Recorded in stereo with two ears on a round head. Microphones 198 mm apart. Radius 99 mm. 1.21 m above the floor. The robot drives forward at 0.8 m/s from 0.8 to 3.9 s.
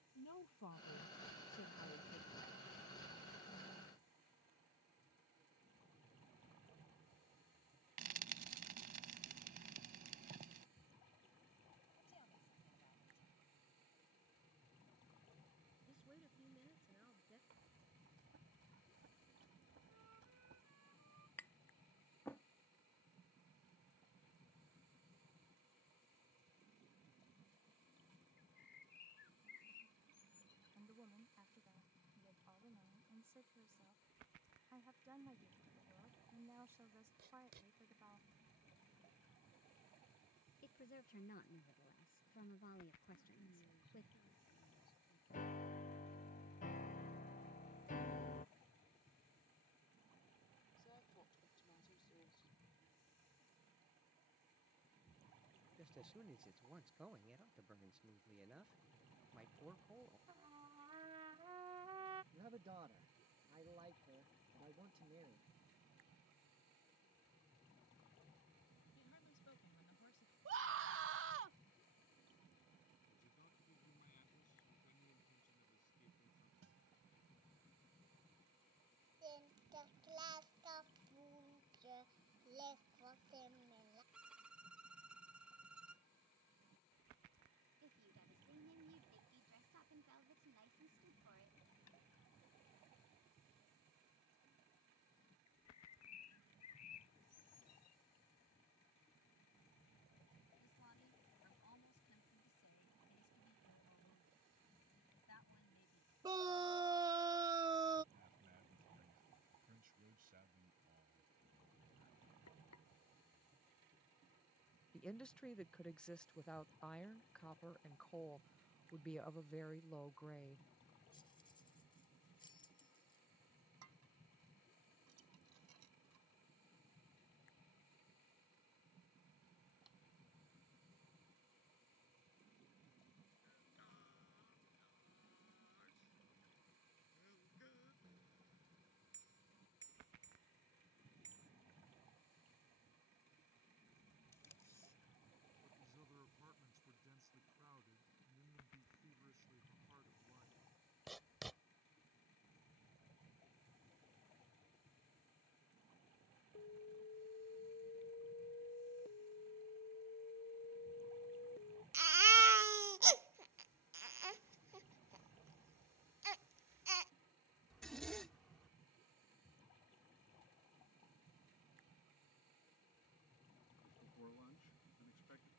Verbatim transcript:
"No, father," said Holly quickly. Just wait a few minutes and I'll bet. And the woman, after that, lived all alone, and said to herself, "I have done my duty for the Lord, and now shall rest quietly for the bow." It preserved her not, nevertheless, from a volley of questions, with serve hot with tomato sauce. Just as soon as it's once going, it ought to burn smoothly enough, like poor coal. You have a daughter. I like her, and I want to marry her. He had hardly spoken when the horse... Ah! Was about to give you my address with any intention of escaping from... Sinterklaas If you'd ever seen him, you'd think he dressed up in velvet and lace and stood for it. Decided, I'm almost tempted to say, Heskeby Ilrorodri. But that one may be... Half mad with grief, the prince rode sadly on over the border. The industry that could exist without iron, copper, and coal would be of a very low grade. Helga. But these other apartments were densely crowded, and in them beat feverishly the heart of life. Just before lunch, unexpected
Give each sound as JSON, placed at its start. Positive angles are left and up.
{"t": 0.1, "sound": "a woman speaking", "side_deg": 80}
{"t": 8.0, "sound": "frying", "side_deg": -40}
{"t": 12.0, "sound": "a woman speaking", "side_deg": 25}
{"t": 15.9, "sound": "a woman speaking", "side_deg": -5}
{"t": 17.5, "sound": "breathing", "side_deg": -50}
{"t": 19.9, "sound": "a flute", "side_deg": -80}
{"t": 21.4, "sound": "tapping", "side_deg": 10}
{"t": 28.4, "sound": "a bird", "side_deg": 50}
{"t": 30.8, "sound": "a woman speaking", "side_deg": -10}
{"t": 37.2, "sound": "writing", "side_deg": -45}
{"t": 40.6, "sound": "a woman speaking", "side_deg": 40}
{"t": 43.1, "sound": "a woman speaking", "side_deg": 45}
{"t": 45.3, "sound": "a piano", "side_deg": 35}
{"t": 50.8, "sound": "a woman speaking", "side_deg": 20}
{"t": 55.8, "sound": "a man speaking", "side_deg": -5}
{"t": 60.3, "sound": "a trumpet", "side_deg": -25}
{"t": 62.3, "sound": "a man speaking", "side_deg": -25}
{"t": 69.0, "sound": "a woman speaking", "side_deg": 55}
{"t": 70.5, "sound": "a scream", "side_deg": -60}
{"t": 73.0, "sound": "a man speaking", "side_deg": 35}
{"t": 76.6, "sound": "a guitar", "side_deg": -65}
{"t": 79.2, "sound": "singing", "side_deg": -20}
{"t": 84.1, "sound": "a violin", "side_deg": -5}
{"t": 87.8, "sound": "a woman speaking", "side_deg": -75}
{"t": 91.9, "sound": "tapping", "side_deg": 70}
{"t": 95.5, "sound": "a bird", "side_deg": 80}
{"t": 100.6, "sound": "a woman speaking", "side_deg": 70}
{"t": 106.2, "sound": "a scream", "side_deg": -20}
{"t": 108.1, "sound": "a man speaking", "side_deg": -40}
{"t": 112.5, "sound": "frying", "side_deg": 80}
{"t": 114.9, "sound": "a woman speaking", "side_deg": 5}
{"t": 121.1, "sound": "keys jangling", "side_deg": 20}
{"t": 123.8, "sound": "dishes clattering", "side_deg": -80}
{"t": 129.9, "sound": "tapping", "side_deg": -5}
{"t": 133.4, "sound": "singing", "side_deg": 55}
{"t": 138.0, "sound": "a bicycle bell", "side_deg": -20}
{"t": 144.3, "sound": "tape being pulled", "side_deg": 10}
{"t": 145.6, "sound": "a man speaking", "side_deg": -15}
{"t": 151.1, "sound": "writing", "side_deg": 0}
{"t": 156.6, "sound": "an alarm", "side_deg": 45}
{"t": 161.9, "sound": "a baby crying", "side_deg": -10}
{"t": 167.7, "sound": "a zipper", "side_deg": 5}
{"t": 173.8, "sound": "a man speaking", "side_deg": 75}